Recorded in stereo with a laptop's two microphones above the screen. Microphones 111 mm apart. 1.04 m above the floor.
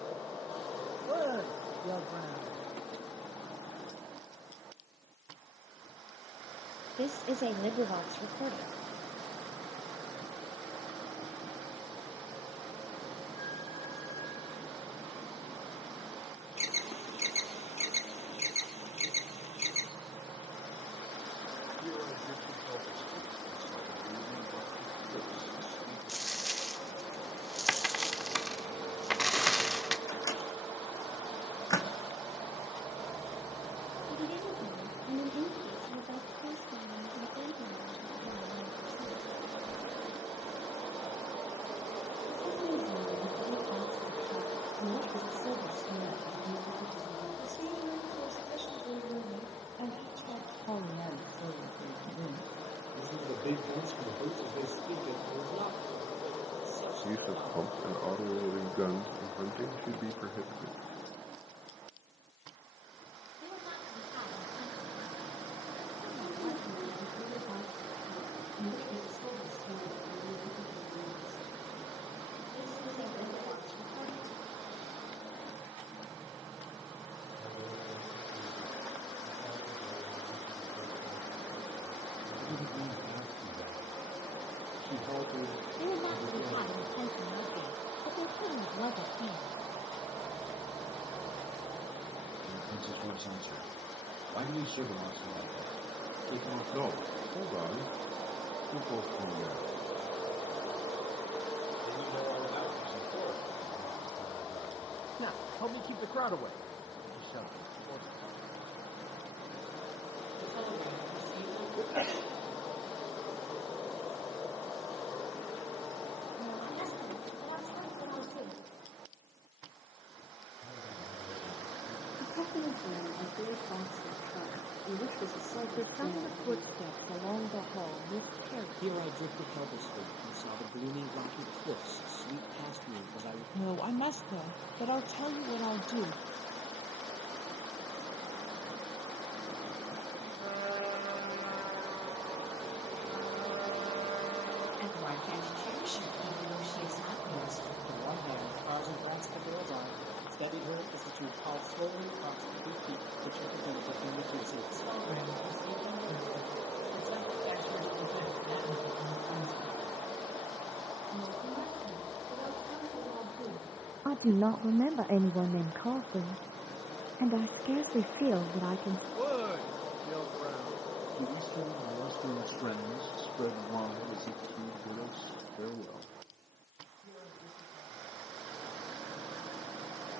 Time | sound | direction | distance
1.1 | a man speaking | 30° right (ahead or behind) | 1.0 m
7.0 | a woman speaking | 75° right (ahead or behind) | 1.3 m
13.3 | a squeak | 85° right | 8 m
16.6 | an alarm | 85° left | 1.4 m
21.8 | a man speaking | 5° left (ahead or behind) | 4 m
26.1 | a dropped coin | centre (ahead or behind) | 0.7 m
30.1 | a microwave | 30° left (ahead or behind) | 1.6 m
34.1 | a woman speaking | 70° right (ahead or behind) | 2 m
38.3 | footsteps | 40° right (ahead or behind) | 1.7 m
42.3 | a woman speaking | 65° right (ahead or behind) | 5.5 m
47.4 | a woman speaking | 40° left (ahead or behind) | 5 m
50.7 | a woman speaking | 45° left (ahead or behind) | 1.3 m
52.9 | a man speaking | 75° right (ahead or behind) | 3.5 m
55.3 | a man speaking | 75° right (ahead or behind) | 3.5 m
57.0 | a man speaking | 15° right (ahead or behind) | 1.1 m
63.4 | a woman speaking | 45° right (ahead or behind) | 1.9 m
66.0 | a woman speaking | 70° right (ahead or behind) | 8.5 m
72.5 | a woman speaking | 85° right | 9 m
77.3 | a man speaking | 10° right (ahead or behind) | 6 m
82.4 | a man speaking | 60° right (ahead or behind) | 1.9 m
85.8 | a woman speaking | 50° left (ahead or behind) | 0.6 m
92.4 | a man speaking | 45° right (ahead or behind) | 1.6 m
96.7 | a man speaking | 15° right (ahead or behind) | 1.3 m
101.8 | a man speaking | 50° left (ahead or behind) | 3.5 m
105.2 | a man speaking | 40° left (ahead or behind) | 0.7 m
110.4 | a woman speaking | 60° right (ahead or behind) | 6.5 m
111.8 | a sneeze | 20° right (ahead or behind) | 3 m
116.4 | a woman speaking | 60° left (ahead or behind) | 5 m
120.6 | a man speaking | 55° right (ahead or behind) | 7 m
122.2 | a woman speaking | 25° left (ahead or behind) | 2 m
125.6 | a woman speaking | 15° left (ahead or behind) | 1.3 m
128.8 | a man speaking | 65° right (ahead or behind) | 0.7 m
133.5 | a woman speaking | 60° left (ahead or behind) | 0.8 m
140.3 | a trumpet | 55° right (ahead or behind) | 4.5 m
144.8 | a woman speaking | 5° left (ahead or behind) | 6 m
147.9 | a man speaking | 65° right (ahead or behind) | 2 m
154.7 | a woman speaking | 60° right (ahead or behind) | 5.5 m
161.1 | a woman speaking | 45° right (ahead or behind) | 3.5 m
164.1 | a woman speaking | 15° right (ahead or behind) | 0.7 m
169.2 | a man speaking | 10° right (ahead or behind) | 1.0 m
171.2 | a man speaking | 40° left (ahead or behind) | 1.5 m
177.0 | a man speaking | 85° right | 5.5 m